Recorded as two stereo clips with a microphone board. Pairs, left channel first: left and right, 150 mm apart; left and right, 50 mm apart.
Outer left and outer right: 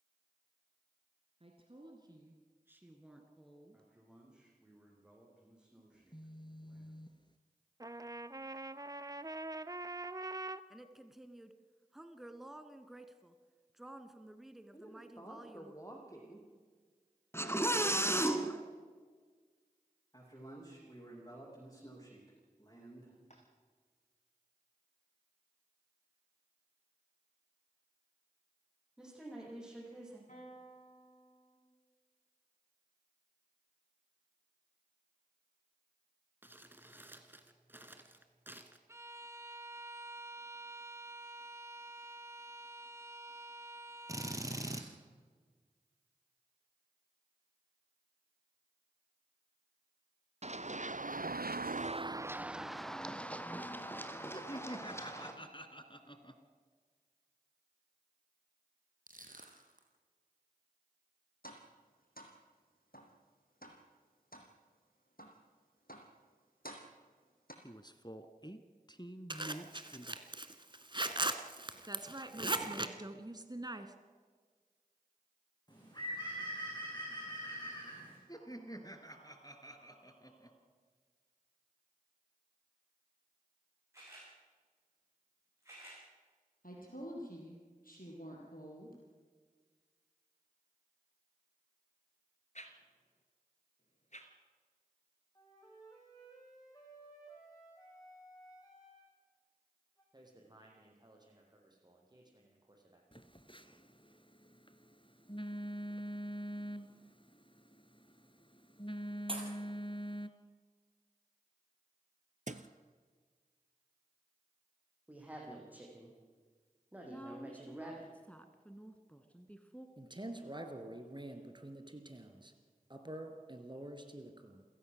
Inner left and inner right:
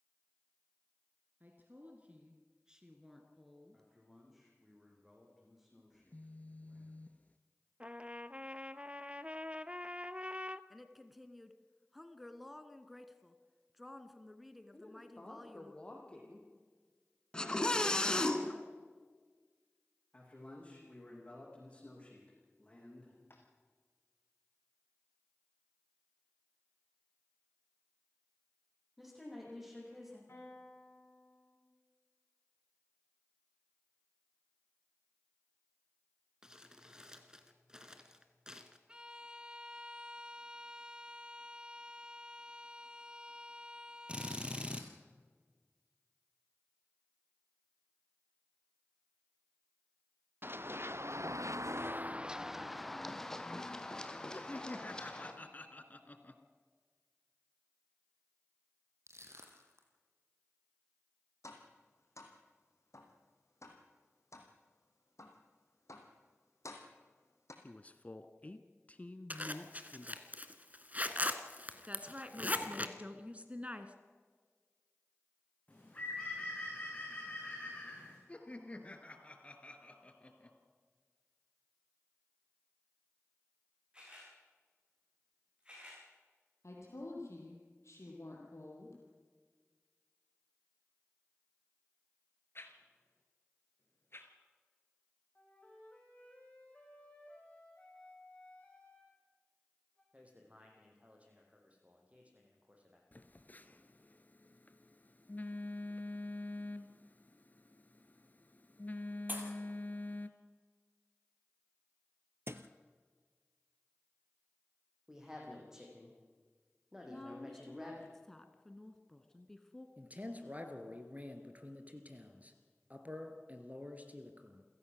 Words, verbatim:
I told you she weren't old. After lunch, we were enveloped in the snow sheet and landed. And it continued, hunger long and grateful, drawn from the reading of the mighty volume. For walking. After lunch, we were enveloped in the snow sheet, land. Mister Knightley shook his head. He was full eighteen minutes and a half. That's right, Miss Smith. Don't use the knife. I told you she weren't old. Hosted mind and intelligent or purposeful engagement in the course of action. We have no chicken, not even a wretched rabbit. Start for North Broughton before. Intense rivalry ran between the two towns, Upper and Lower Steilacoom.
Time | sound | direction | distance
1.4 | a woman speaking | 40° right (ahead or behind) | 2 m
3.7 | a man speaking | 5° right (ahead or behind) | 9.5 m
5.9 | a phone buzzing | 30° left (ahead or behind) | 0.9 m
7.8 | a trumpet | 25° right (ahead or behind) | 0.5 m
10.7 | a woman speaking | centre (ahead or behind) | 1.2 m
14.7 | a woman speaking | 20° left (ahead or behind) | 5 m
17.3 | a scream | 15° left (ahead or behind) | 1.5 m
20.1 | a man speaking | 20° left (ahead or behind) | 7 m
23.3 | tapping | 50° left (ahead or behind) | 4 m
29.0 | a woman speaking | 5° right (ahead or behind) | 7.5 m
30.3 | a guitar | 50° left (ahead or behind) | 8 m
36.4 | crumpling | 15° right (ahead or behind) | 1.5 m
38.9 | a violin | 20° right (ahead or behind) | 0.9 m
44.1 | a drill | 20° right (ahead or behind) | 2 m
50.4 | running footsteps | 50° right (ahead or behind) | 1.3 m
54.3 | laughter | 35° left (ahead or behind) | 1.6 m
59.1 | crushing | 65° right (ahead or behind) | 2.5 m
61.4 | tapping | 80° left | 2.5 m
67.6 | a man speaking | 30° left (ahead or behind) | 1.1 m
69.3 | a zipper | 30° right (ahead or behind) | 1.2 m
71.9 | a woman speaking | 25° right (ahead or behind) | 1.2 m
75.7 | a bird | 30° left (ahead or behind) | 5.5 m
78.3 | laughter | 25° left (ahead or behind) | 2.5 m
83.9 | a camera shutter | 20° right (ahead or behind) | 9.5 m
86.6 | a woman speaking | 70° left (ahead or behind) | 4.5 m
92.5 | a whoosh | 55° left (ahead or behind) | 1.9 m
95.3 | a flute | 25° left (ahead or behind) | 3.5 m
100.1 | a man speaking | 30° right (ahead or behind) | 5 m
103.1 | a phone buzzing | 35° left (ahead or behind) | 1.0 m
109.3 | a pop | 35° right (ahead or behind) | 3.5 m
112.5 | a thud | 55° right (ahead or behind) | 1.1 m
115.1 | a woman speaking | 10° right (ahead or behind) | 6.5 m
117.1 | a woman speaking | 10° left (ahead or behind) | 1.2 m
120.0 | a man speaking | 30° right (ahead or behind) | 2.5 m